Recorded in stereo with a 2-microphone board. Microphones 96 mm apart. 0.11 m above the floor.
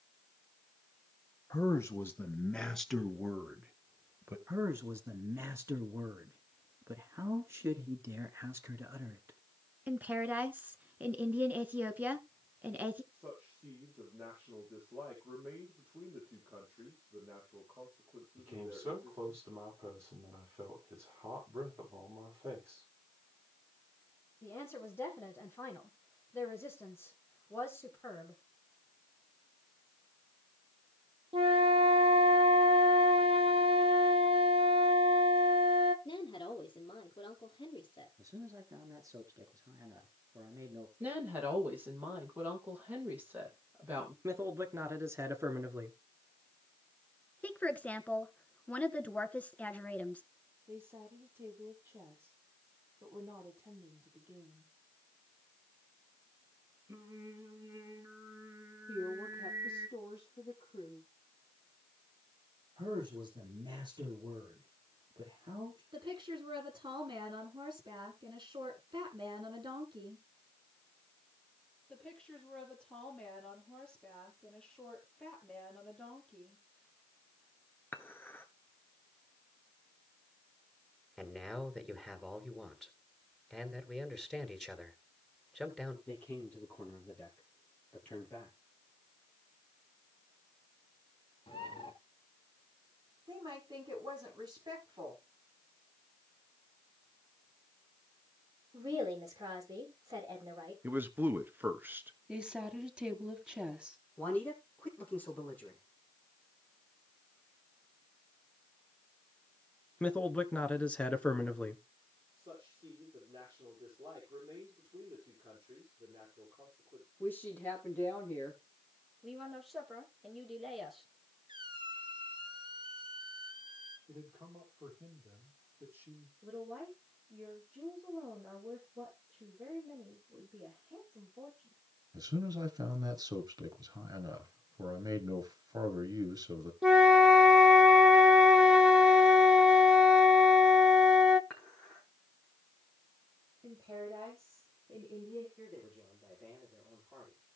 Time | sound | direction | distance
1.5 | a man speaking | 30° left (ahead or behind) | 1.4 m
4.5 | a man speaking | 25° right (ahead or behind) | 1.2 m
9.9 | a woman speaking | 20° right (ahead or behind) | 1.1 m
13.1 | a man speaking | 20° right (ahead or behind) | 4.5 m
18.4 | a man speaking | 30° right (ahead or behind) | 8 m
24.4 | a woman speaking | 25° left (ahead or behind) | 4 m
31.3 | a flute | 70° right (ahead or behind) | 1.0 m
36.0 | a woman speaking | 50° left (ahead or behind) | 2.0 m
38.2 | a man speaking | 35° right (ahead or behind) | 2 m
41.0 | a woman speaking | 20° right (ahead or behind) | 4 m
44.2 | a man speaking | 25° right (ahead or behind) | 1.7 m
47.4 | a woman speaking | 15° left (ahead or behind) | 1.2 m
50.7 | a woman speaking | 25° right (ahead or behind) | 4.5 m
56.9 | singing | 25° right (ahead or behind) | 2 m
58.9 | a woman speaking | 45° left (ahead or behind) | 3.5 m
62.8 | a man speaking | 50° right (ahead or behind) | 6 m
65.9 | a woman speaking | 50° right (ahead or behind) | 5 m
71.9 | a woman speaking | 10° left (ahead or behind) | 4 m
77.9 | dishes clattering | 20° left (ahead or behind) | 1.3 m
81.2 | a man speaking | 5° left (ahead or behind) | 2 m
86.1 | a man speaking | 15° left (ahead or behind) | 3 m
91.5 | a bird | 55° left (ahead or behind) | 3 m
93.3 | a woman speaking | 45° right (ahead or behind) | 8.5 m
98.7 | a woman speaking | 40° right (ahead or behind) | 5.5 m
100.8 | a man speaking | 20° right (ahead or behind) | 1.1 m
102.3 | a woman speaking | 10° right (ahead or behind) | 2.0 m
104.2 | a man speaking | 15° left (ahead or behind) | 4.5 m
110.0 | a man speaking | 15° left (ahead or behind) | 1.2 m
112.4 | a man speaking | 35° right (ahead or behind) | 4.5 m
117.2 | a woman speaking | 20° left (ahead or behind) | 4.5 m
119.2 | a woman speaking | centre (ahead or behind) | 3.5 m
121.5 | a squeak | 50° right (ahead or behind) | 0.8 m
124.1 | a man speaking | 20° right (ahead or behind) | 5.5 m
126.4 | a woman speaking | 20° right (ahead or behind) | 6 m
132.1 | a man speaking | 40° right (ahead or behind) | 1.9 m
136.8 | a flute | 10° right (ahead or behind) | 0.8 m
141.5 | dishes clattering | 5° left (ahead or behind) | 5.5 m
143.6 | a woman speaking | 30° right (ahead or behind) | 5.5 m
145.6 | a man speaking | 10° right (ahead or behind) | 7.5 m